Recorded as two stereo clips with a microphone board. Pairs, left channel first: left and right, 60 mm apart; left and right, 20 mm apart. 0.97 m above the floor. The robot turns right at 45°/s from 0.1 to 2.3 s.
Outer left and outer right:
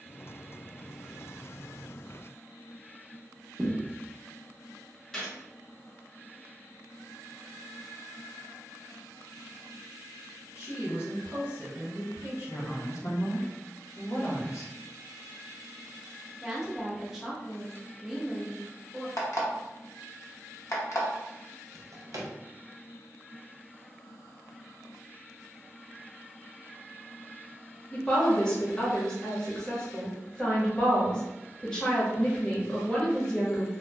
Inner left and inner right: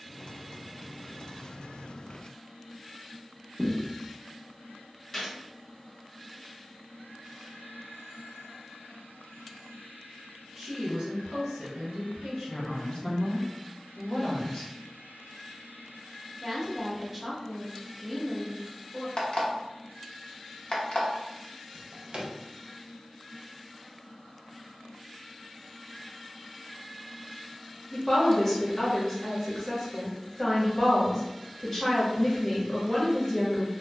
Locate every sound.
3.6 s a thud: 15° right (ahead or behind), 0.7 m
5.1 s a gunshot: 10° left (ahead or behind), 0.8 m
10.6 s a woman speaking: 45° right (ahead or behind), 1.3 m
12.5 s a woman speaking: 55° left (ahead or behind), 0.9 m
16.4 s a woman speaking: 5° right (ahead or behind), 0.7 m
19.2 s an alarm clock: 50° left (ahead or behind), 0.7 m
21.7 s a drawer: 60° right (ahead or behind), 0.5 m
27.9 s a woman speaking: 15° left (ahead or behind), 0.9 m